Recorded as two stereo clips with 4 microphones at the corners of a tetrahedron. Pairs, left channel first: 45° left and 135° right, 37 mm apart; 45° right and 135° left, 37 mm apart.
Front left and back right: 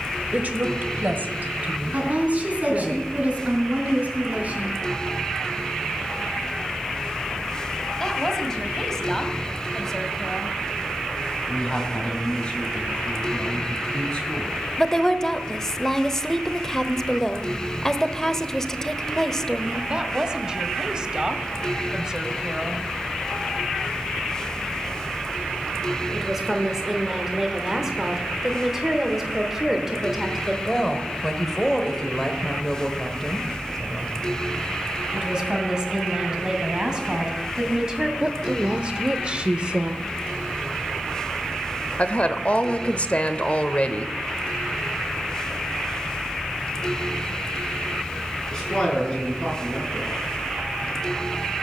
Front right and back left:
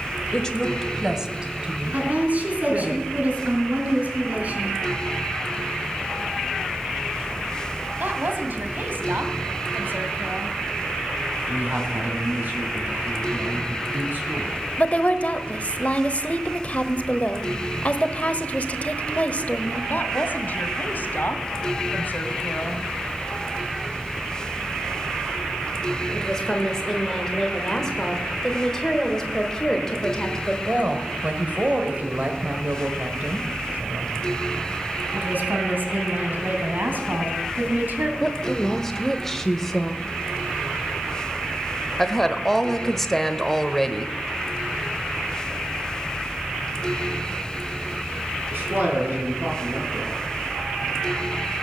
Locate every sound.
0.3 s a woman speaking: 105° right, 1.3 m; by 2.9 s 175° left, 3.5 m
1.9 s a woman speaking: straight behind, 4 m
8.0 s a woman speaking: 120° left, 2 m
11.5 s a man speaking: 110° left, 3.5 m
14.8 s a woman speaking: 25° right, 1.1 m
19.9 s a woman speaking: 70° right, 1.6 m
26.1 s a woman speaking: 85° right, 1.5 m
30.6 s a woman speaking: 120° left, 1.5 m
35.1 s a woman speaking: 160° left, 2.5 m
38.2 s a woman speaking: 120° right, 0.9 m
42.0 s a woman speaking: 30° left, 1.0 m
48.5 s a man speaking: 115° left, 5.5 m